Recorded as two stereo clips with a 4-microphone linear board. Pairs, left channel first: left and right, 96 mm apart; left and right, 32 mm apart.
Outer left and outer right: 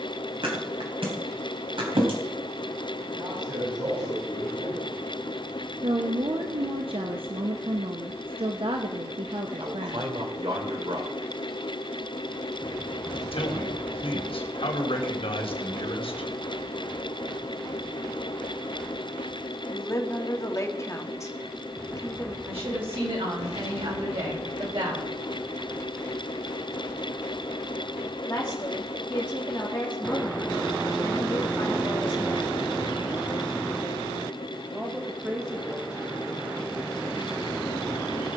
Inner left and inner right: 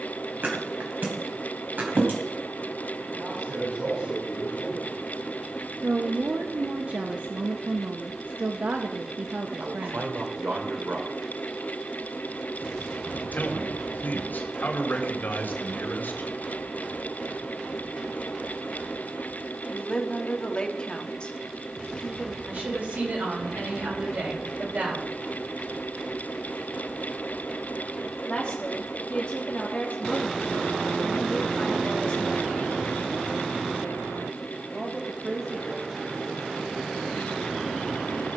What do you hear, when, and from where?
0.4 s a thud: 65° right (ahead or behind), 3 m
3.2 s a man speaking: 80° right, 6 m
5.8 s a woman speaking: 70° right (ahead or behind), 1.0 m
9.6 s a man speaking: 65° right (ahead or behind), 3 m
13.3 s a man speaking: 80° left, 2.5 m
19.7 s a woman speaking: 30° left (ahead or behind), 1.6 m
22.4 s a woman speaking: 75° right (ahead or behind), 5 m
28.3 s a woman speaking: 25° left (ahead or behind), 2 m
34.7 s a woman speaking: 10° right (ahead or behind), 1.4 m